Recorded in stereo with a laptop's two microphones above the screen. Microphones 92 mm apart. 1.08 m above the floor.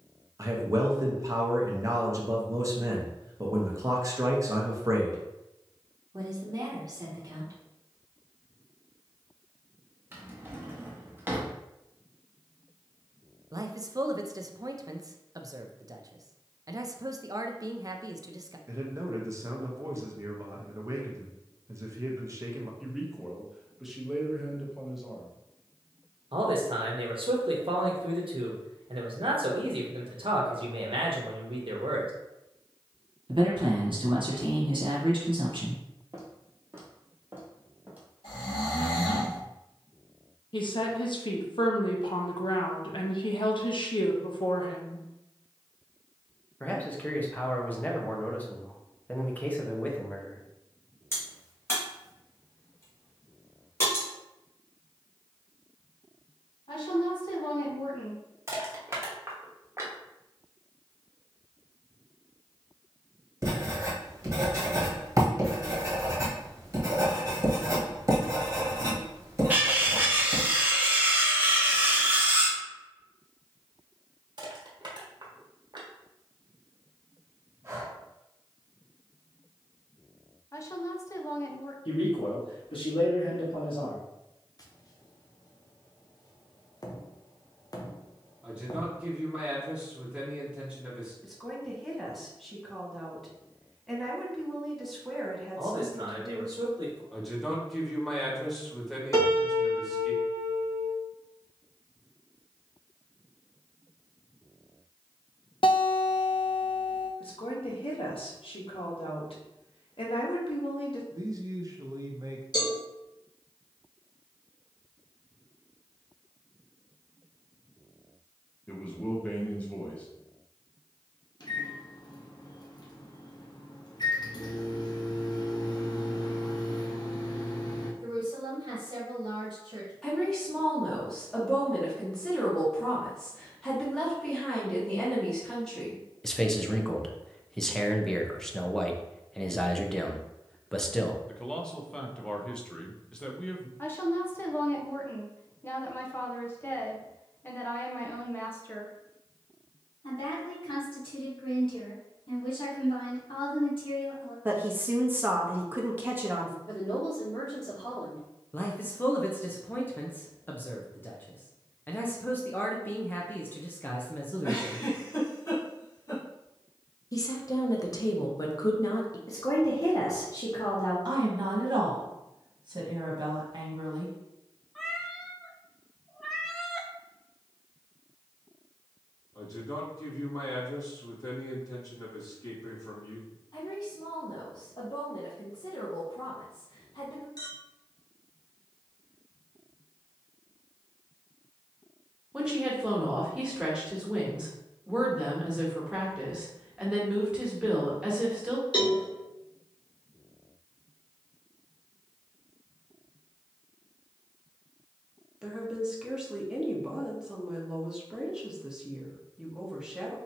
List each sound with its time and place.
0.4 s a man speaking: 35° right (ahead or behind), 1.0 m
6.1 s a woman speaking: 45° right (ahead or behind), 0.8 m
10.1 s a drawer: 25° right (ahead or behind), 0.7 m
13.5 s a man speaking: 40° right (ahead or behind), 0.5 m
18.7 s a man speaking: 35° right (ahead or behind), 0.9 m
22.8 s a man speaking: 5° right (ahead or behind), 0.7 m
26.3 s a man speaking: 70° right (ahead or behind), 1.1 m
33.3 s a man speaking: 65° right (ahead or behind), 1.2 m
36.1 s footsteps: 35° right (ahead or behind), 1.4 m; by 38.1 s 15° right (ahead or behind), 1.8 m
38.2 s snoring: 75° left (ahead or behind), 1.9 m
40.5 s a woman speaking: 60° left (ahead or behind), 0.7 m
46.6 s a man speaking: 20° left (ahead or behind), 1.1 m
51.1 s a crack: 25° left (ahead or behind), 1.5 m
56.7 s a woman speaking: 70° left (ahead or behind), 1.6 m
58.5 s crushing: 30° right (ahead or behind), 1.3 m
63.4 s writing: 35° right (ahead or behind), 1.2 m
69.5 s cutlery clinking: 15° right (ahead or behind), 0.8 m
74.4 s crushing: 55° right (ahead or behind), 1.1 m
77.6 s breathing: 30° right (ahead or behind), 1.2 m
80.5 s a woman speaking: 35° left (ahead or behind), 0.7 m
81.8 s a man speaking: 80° left, 1.3 m
84.6 s tapping: 40° left (ahead or behind), 0.7 m
88.4 s a man speaking: 5° right (ahead or behind), 1.3 m
91.2 s a woman speaking: centre (ahead or behind), 1.7 m
95.6 s a man speaking: 45° right (ahead or behind), 1.4 m
97.1 s a man speaking: centre (ahead or behind), 1.6 m
99.1 s a piano: 35° left (ahead or behind), 1.6 m
105.6 s a guitar: 70° left (ahead or behind), 0.6 m
107.2 s a woman speaking: 80° left, 1.2 m
111.1 s a man speaking: 40° right (ahead or behind), 0.6 m
112.5 s a cowbell: 50° left (ahead or behind), 2 m
118.7 s a man speaking: 15° left (ahead or behind), 0.5 m
121.4 s a microwave: 50° left (ahead or behind), 0.9 m
128.0 s a woman speaking: 50° right (ahead or behind), 1.1 m
130.0 s a woman speaking: 5° left (ahead or behind), 0.8 m
136.2 s a man speaking: 5° left (ahead or behind), 0.7 m
141.3 s a man speaking: 10° left (ahead or behind), 0.5 m
143.8 s a woman speaking: 25° left (ahead or behind), 0.9 m
150.0 s a woman speaking: 70° left (ahead or behind), 1.9 m
154.4 s a woman speaking: 20° right (ahead or behind), 1.0 m
156.7 s a woman speaking: 30° left (ahead or behind), 1.9 m
158.5 s a man speaking: 20° left (ahead or behind), 0.6 m
164.4 s a giggle: 40° left (ahead or behind), 1.8 m
167.1 s a woman speaking: 40° left (ahead or behind), 0.7 m
169.3 s a woman speaking: 40° left (ahead or behind), 0.7 m
171.1 s a woman speaking: 55° right (ahead or behind), 1.1 m
174.8 s a cat meowing: 5° left (ahead or behind), 0.7 m
179.3 s a man speaking: 40° left (ahead or behind), 2 m
183.5 s a woman speaking: 50° left (ahead or behind), 1.0 m
187.4 s a clink: 50° left (ahead or behind), 0.9 m
192.3 s a woman speaking: 10° right (ahead or behind), 1.0 m
198.7 s a cowbell: 60° left (ahead or behind), 1.1 m
205.4 s a woman speaking: 5° right (ahead or behind), 1.2 m